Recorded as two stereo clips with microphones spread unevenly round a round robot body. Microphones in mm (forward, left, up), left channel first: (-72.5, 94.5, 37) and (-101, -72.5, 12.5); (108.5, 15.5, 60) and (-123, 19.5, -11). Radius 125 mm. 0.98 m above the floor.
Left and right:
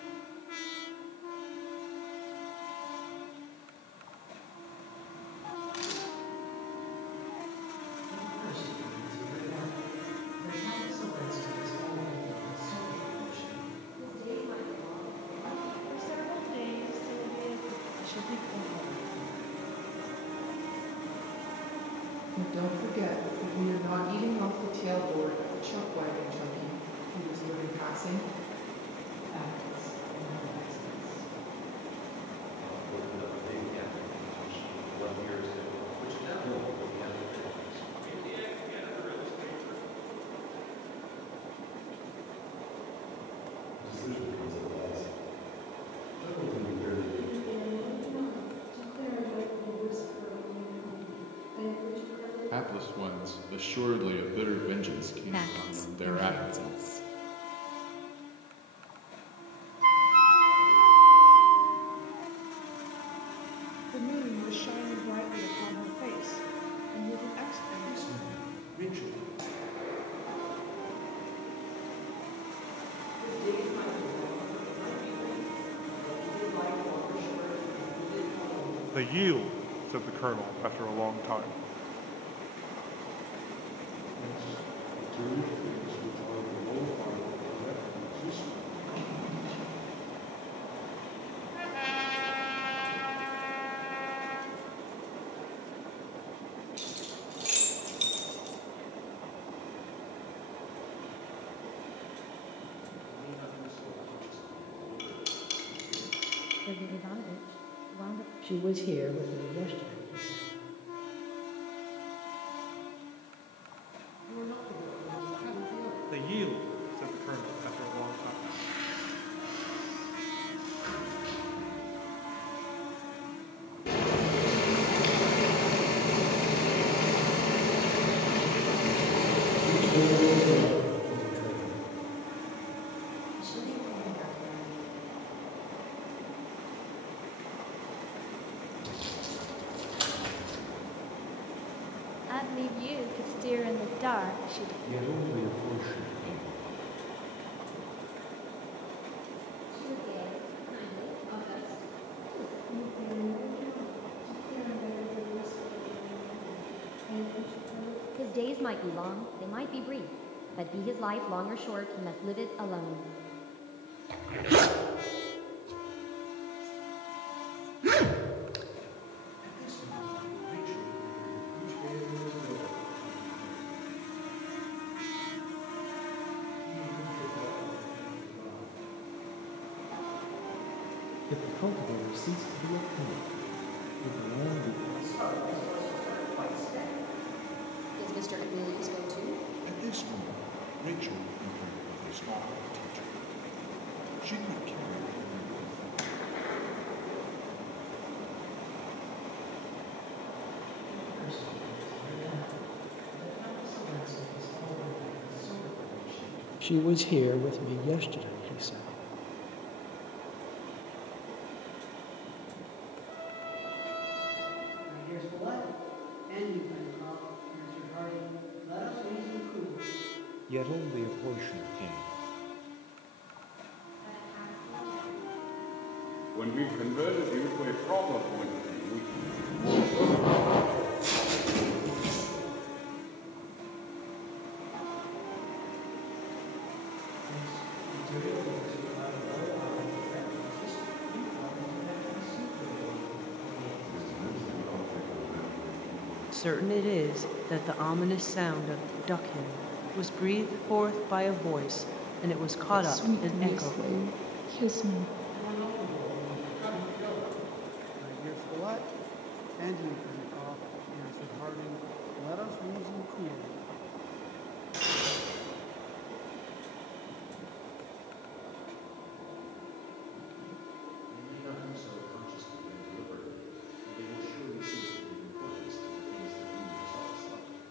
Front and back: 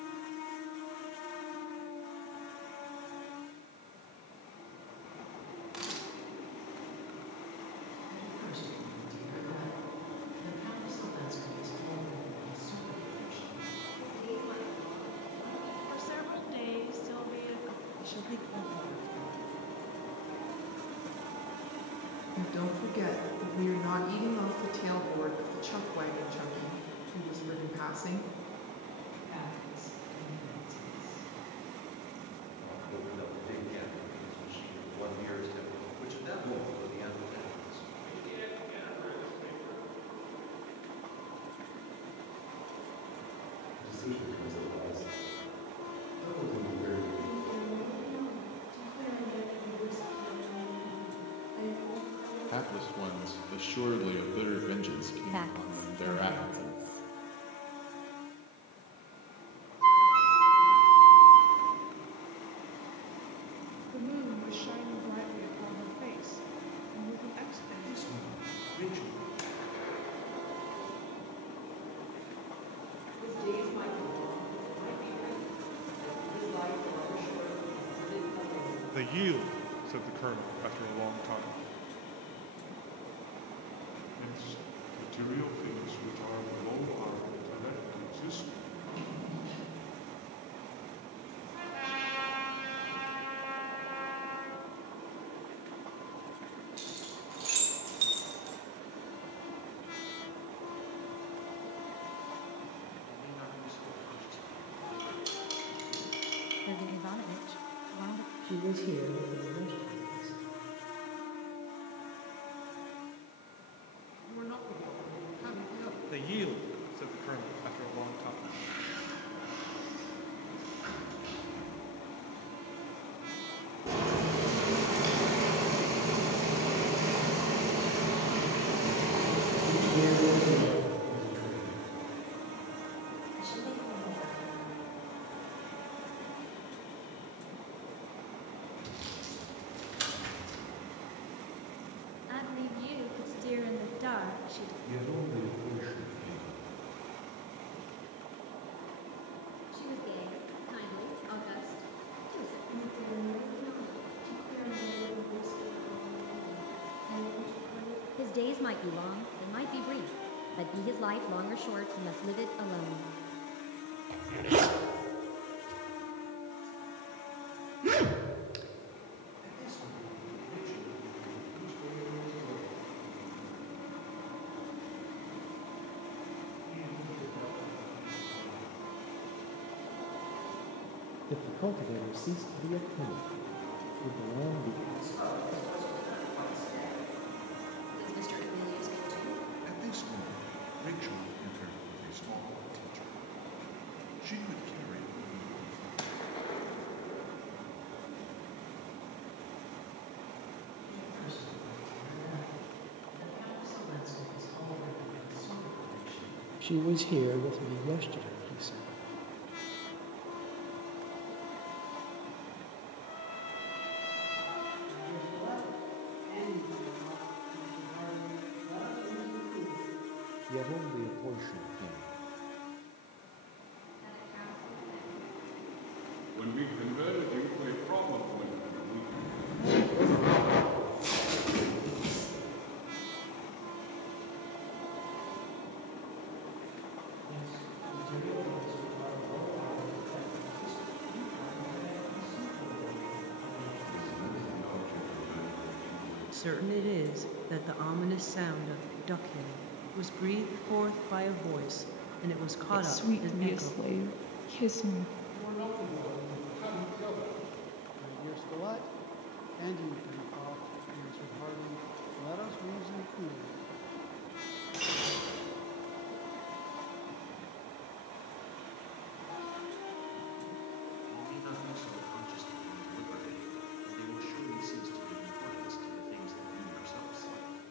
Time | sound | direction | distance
5.7 | a camera shutter | 90° left | 2 m
8.1 | a woman speaking | 25° right | 3.5 m
14.0 | a woman speaking | 25° right | 2.5 m
15.9 | a woman speaking | 20° left | 1.0 m
18.0 | a woman speaking | 65° right | 1.4 m
22.4 | a woman speaking | 45° right | 1.3 m
29.3 | a woman speaking | 10° right | 3 m
32.6 | a man speaking | 50° left | 2.5 m
38.0 | a man speaking | 80° right | 4.5 m
43.8 | a man speaking | 35° left | 4 m
47.2 | a woman speaking | 5° left | 4.5 m
52.5 | a man speaking | 75° right | 1.1 m
55.3 | a woman speaking | 110° left | 0.8 m
59.8 | a flute | 145° right | 0.8 m
63.9 | a woman speaking | 130° left | 1.3 m
67.7 | a man speaking | 55° right | 2.0 m
69.4 | a gunshot | 25° right | 1.4 m
73.2 | a woman speaking | 55° left | 4 m
78.9 | a man speaking | 170° right | 0.6 m
84.2 | a man speaking | 10° left | 1.5 m
88.7 | a drawer | 105° right | 3 m
91.5 | a trumpet | 170° left | 2.5 m
96.8 | keys jangling | 145° right | 2.5 m
103.0 | a man speaking | 20° left | 1.7 m
105.0 | cutlery clinking | 105° left | 2.5 m
106.7 | a woman speaking | 5° right | 0.6 m
108.4 | a man speaking | straight behind | 1.2 m
114.3 | a man speaking | 35° left | 1.2 m
116.1 | a man speaking | 60° right | 0.8 m
118.4 | a cupboard door | 155° right | 4 m
123.9 | boiling | 105° left | 3 m
129.7 | a man speaking | 130° left | 2.0 m
133.4 | a woman speaking | 65° left | 5.5 m
138.8 | sawing | 155° right | 2 m
142.3 | a woman speaking | straight behind | 1.2 m
144.9 | a man speaking | 160° right | 2 m
149.7 | a woman speaking | 50° right | 0.9 m
152.7 | a woman speaking | 10° left | 5 m
158.2 | a woman speaking | 15° right | 0.6 m
164.1 | a zipper | 115° right | 0.7 m
169.4 | a man speaking | 75° left | 5 m
171.5 | a man speaking | 120° right | 3.5 m
176.7 | a man speaking | 45° left | 5.5 m
181.3 | a man speaking | 65° left | 0.6 m
184.8 | a man speaking | 45° right | 4 m
188.0 | a woman speaking | 170° right | 1.9 m
189.7 | a man speaking | 145° right | 1.4 m
196.0 | a gunshot | 75° left | 1.0 m
200.8 | a woman speaking | 5° right | 5 m
206.6 | a man speaking | 135° left | 0.7 m
213.0 | a trumpet | 35° right | 0.8 m
214.9 | a man speaking | 125° right | 2 m
220.5 | a man speaking | 125° right | 0.7 m
224.0 | a woman speaking | 40° left | 6 m
226.3 | a man speaking | 160° left | 1.6 m
229.1 | laughter | 30° left | 0.6 m
230.8 | tape being pulled | 85° right | 3.5 m
237.3 | a man speaking | 110° right | 5.5 m
243.8 | a man speaking | 25° right | 2 m
246.3 | a woman speaking | 170° left | 0.8 m
252.7 | a woman speaking | 75° right | 0.5 m
255.3 | a man speaking | 70° right | 2.5 m
258.0 | a man speaking | 90° right | 0.6 m
264.7 | breaking glass | 85° right | 3 m
271.1 | a man speaking | 30° right | 1.7 m